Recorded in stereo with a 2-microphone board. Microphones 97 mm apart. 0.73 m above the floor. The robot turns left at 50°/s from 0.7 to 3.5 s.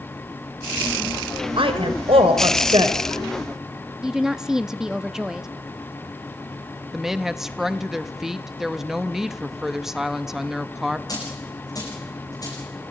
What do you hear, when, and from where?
1.6 s a woman speaking: 65° right, 2.5 m; by 3.0 s 135° right, 2.5 m
4.0 s a woman speaking: 5° right (ahead or behind), 0.7 m
6.9 s a woman speaking: 5° right (ahead or behind), 0.9 m
11.1 s a dropped coin: 40° left (ahead or behind), 9.5 m